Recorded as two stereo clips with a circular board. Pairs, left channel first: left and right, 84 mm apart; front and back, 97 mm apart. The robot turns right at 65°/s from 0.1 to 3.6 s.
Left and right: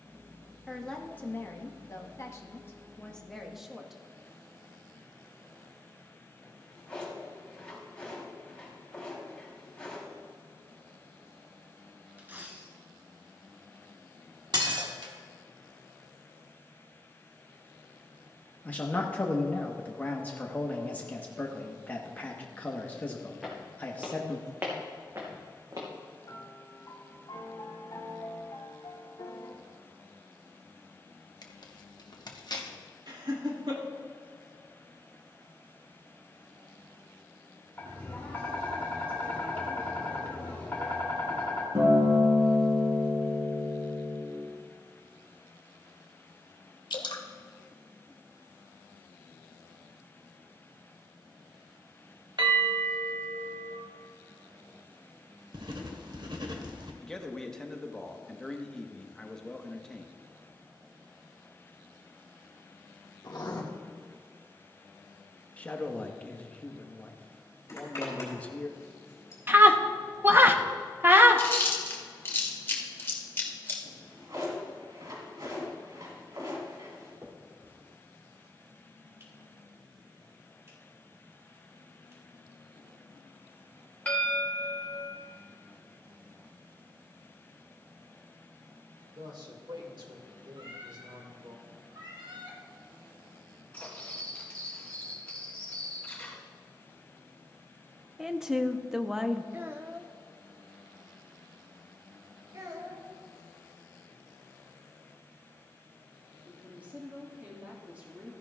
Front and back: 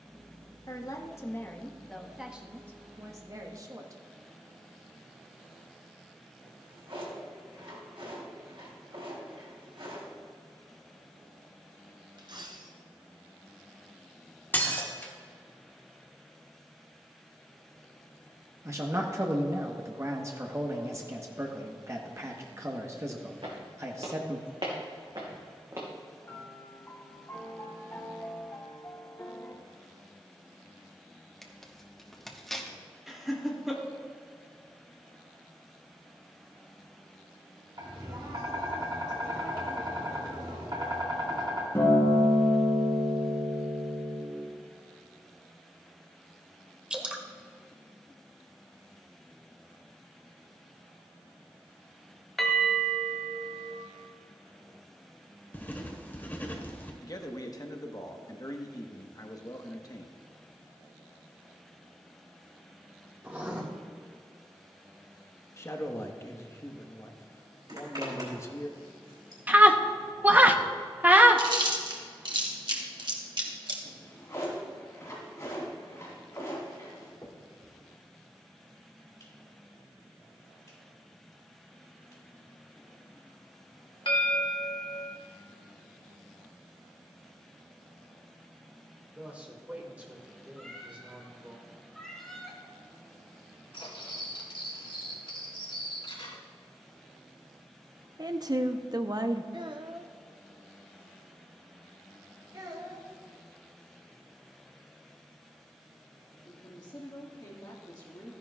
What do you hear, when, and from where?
0.7 s a woman speaking: straight ahead, 1.0 m; by 4.0 s 170° right, 1.0 m
6.4 s a drawer: 165° left, 3 m
12.2 s a dropped coin: 155° right, 1.2 m
14.5 s dishes clattering: 70° right, 1.2 m
18.6 s a man speaking: 145° left, 0.9 m
23.4 s footsteps: straight behind, 4 m; by 25.9 s 120° right, 3 m
26.2 s a piano: 55° left, 1.4 m
31.4 s tearing paper: 85° left, 1.1 m
33.1 s laughter: 95° right, 2 m
37.8 s tapping: 150° left, 2 m
41.8 s a guitar: 60° right, 3.5 m
46.9 s dripping: 100° left, 1.0 m
52.4 s a bell: 90° right, 1.4 m
55.5 s writing: 70° right, 1.2 m
57.0 s a man speaking: 10° left, 0.9 m
63.2 s writing: 110° left, 1.5 m
65.6 s a man speaking: 30° left, 1.0 m
67.7 s a zipper: 140° left, 4 m
69.5 s a scream: 125° right, 0.7 m
71.4 s chewing: 150° left, 1.7 m
73.8 s a drawer: 55° right, 3 m
77.2 s a finger snap: 40° right, 2 m
84.0 s a bell: 15° left, 2 m
89.2 s a man speaking: 105° right, 2.0 m
90.6 s a cat meowing: 85° right, 2 m
93.7 s cutlery clinking: 15° left, 2.5 m
98.2 s a woman speaking: 170° right, 0.6 m
99.5 s a child speaking: 150° right, 0.8 m
102.5 s a child speaking: 135° right, 1.9 m
106.5 s a woman speaking: 25° right, 1.5 m